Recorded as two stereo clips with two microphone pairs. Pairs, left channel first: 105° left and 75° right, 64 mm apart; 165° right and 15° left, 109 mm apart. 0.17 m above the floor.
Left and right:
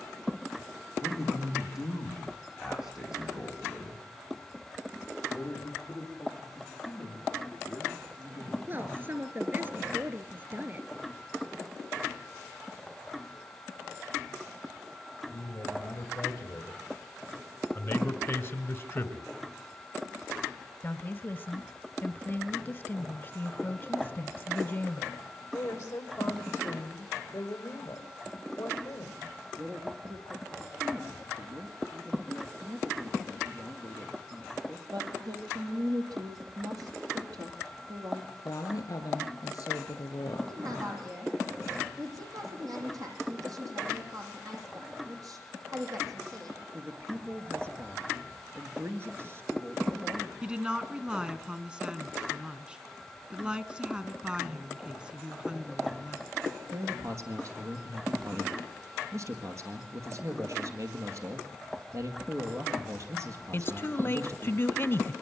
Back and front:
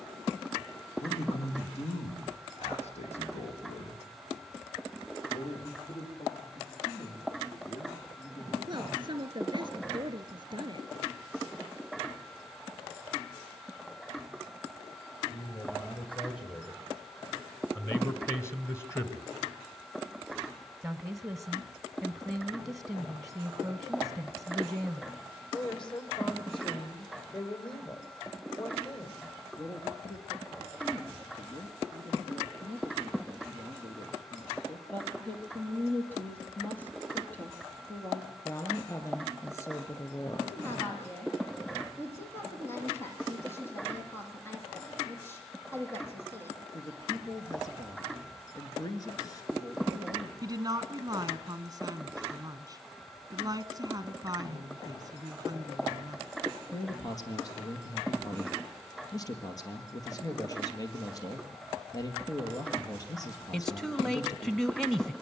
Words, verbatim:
What are you going to do? asked Daisy boldly. Well, some of the best authorities have done it. A neighbor-facing distributor. Dantes listened and plainly distinguished the approaching steps of the jailer. There is so far between the removal. What is? There is but the communities must protect the right brown oven and serve to the world. How about you? We took out some nunchucks in addition to what we call an ice gun, which I regret to say. For the people has a gun. It brings it to school. He did not rely upon the sandwich for lunch, but liked to have it by him in case he grew hungry one night. During the Potsdam tour, happy party. Mister Potsdam, with his hairbrushes, made the next day. That included a rocking horse, Missus Potsdam. It's too late to do anything.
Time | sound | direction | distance
1.0 | a man speaking | 155° right | 7.5 m
5.3 | a man speaking | 165° right | 10 m
8.7 | a woman speaking | 20° right | 2 m
15.3 | a man speaking | 155° left | 5 m
17.8 | a man speaking | 145° left | 2 m
20.8 | a woman speaking | 105° left | 1.1 m
25.5 | a woman speaking | 160° left | 6 m
29.6 | a man speaking | 115° right | 2.5 m
34.9 | a woman speaking | 90° right | 5 m
38.5 | a woman speaking | 140° left | 5 m
40.5 | a woman speaking | 95° right | 8.5 m
46.7 | a man speaking | 115° right | 3 m
50.4 | a woman speaking | 10° right | 1.7 m
56.7 | a man speaking | 110° right | 3.5 m
63.5 | a man speaking | 115° left | 1.2 m